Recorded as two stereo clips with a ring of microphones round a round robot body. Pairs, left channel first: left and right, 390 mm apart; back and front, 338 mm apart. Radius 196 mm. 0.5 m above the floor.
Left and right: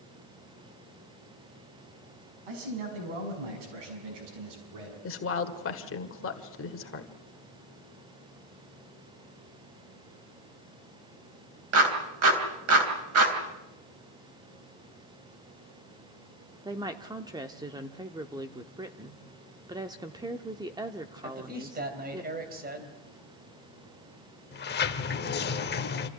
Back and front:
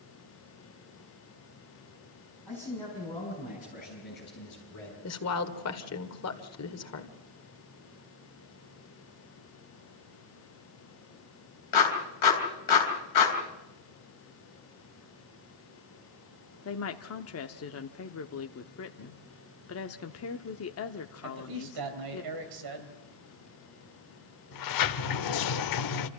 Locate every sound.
2.5 s a man speaking: 95° right, 5.5 m; by 4.9 s 120° right, 6 m
5.0 s a woman speaking: 145° left, 1.9 m
11.7 s a clap: 140° right, 3 m
16.6 s a woman speaking: 165° right, 0.8 m
21.2 s a man speaking: 25° right, 3 m
24.5 s a sliding door: 155° left, 0.9 m